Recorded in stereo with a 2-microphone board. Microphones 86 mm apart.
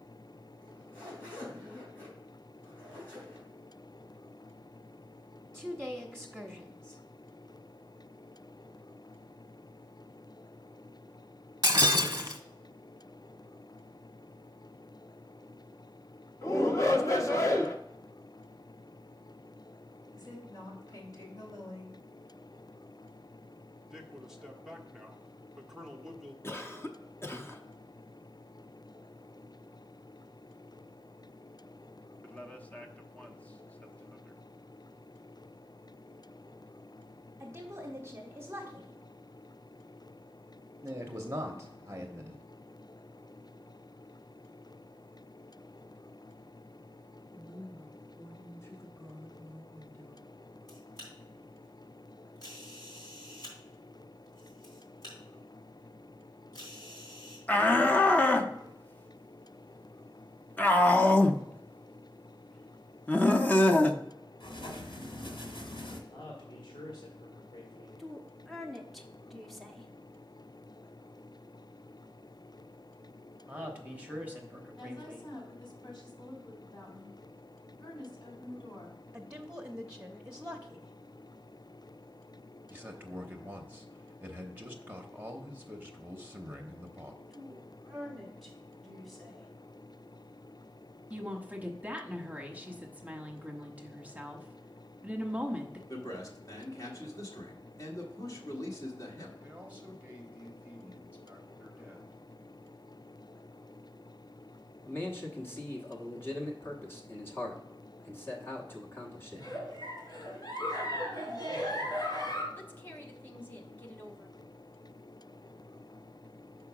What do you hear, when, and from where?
0.6 s a zipper: 25° left (ahead or behind), 3.5 m
5.5 s a woman speaking: 5° right (ahead or behind), 0.8 m
11.6 s breaking glass: 50° right (ahead or behind), 1.0 m
16.4 s a shout: 40° left (ahead or behind), 1.0 m
20.1 s a woman speaking: 40° left (ahead or behind), 3 m
23.9 s a man speaking: 5° right (ahead or behind), 1.1 m
26.4 s a cough: 30° left (ahead or behind), 0.8 m
32.2 s a man speaking: 15° left (ahead or behind), 0.7 m
37.4 s a woman speaking: 30° right (ahead or behind), 1.0 m
40.8 s a man speaking: 35° right (ahead or behind), 0.7 m
47.3 s a woman speaking: 30° left (ahead or behind), 1.4 m
50.7 s a camera shutter: 45° left (ahead or behind), 3 m
57.5 s a shout: 20° left (ahead or behind), 0.6 m
64.4 s writing: 80° left, 1.5 m
66.1 s a man speaking: 60° left (ahead or behind), 1.4 m
68.0 s a woman speaking: centre (ahead or behind), 0.9 m
73.5 s a man speaking: 20° right (ahead or behind), 1.2 m
74.8 s a woman speaking: 60° left (ahead or behind), 2 m
79.1 s a woman speaking: 15° right (ahead or behind), 0.7 m
82.7 s a man speaking: 20° right (ahead or behind), 0.8 m
87.3 s a woman speaking: centre (ahead or behind), 3.5 m
91.1 s a woman speaking: 15° right (ahead or behind), 1.0 m
95.9 s a man speaking: 40° left (ahead or behind), 1.6 m
99.4 s a man speaking: 20° right (ahead or behind), 1.5 m
104.8 s a man speaking: 25° left (ahead or behind), 1.2 m
109.3 s a giggle: 45° left (ahead or behind), 3 m
112.5 s a woman speaking: 20° left (ahead or behind), 1.2 m